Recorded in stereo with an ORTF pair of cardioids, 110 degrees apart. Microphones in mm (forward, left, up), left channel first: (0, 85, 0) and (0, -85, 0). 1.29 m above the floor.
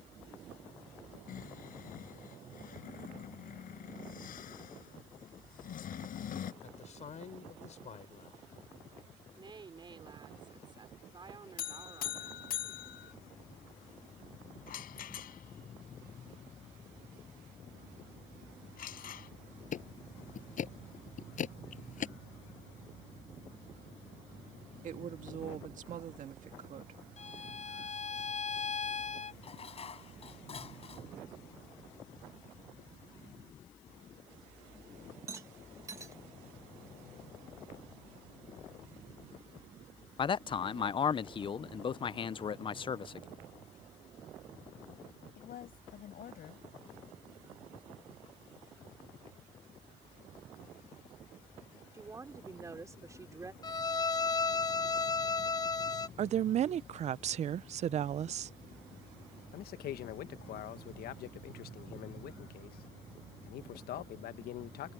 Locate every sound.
1.3 s snoring: 55° left
6.6 s a man speaking: 45° left
9.4 s a woman speaking: 30° right
11.6 s a buzzer: 65° left
14.7 s a rattle: 60° left
19.7 s ticking: 50° left
24.8 s a woman speaking: 50° right
27.2 s a violin: 45° left
29.4 s dishes clattering: 35° left
35.3 s a rattle: 20° right
40.2 s a man speaking: 30° left
45.4 s a woman speaking: 60° left
51.9 s a woman speaking: 20° right
53.6 s a violin: 25° left
56.2 s a woman speaking: 45° right
59.5 s a man speaking: 70° left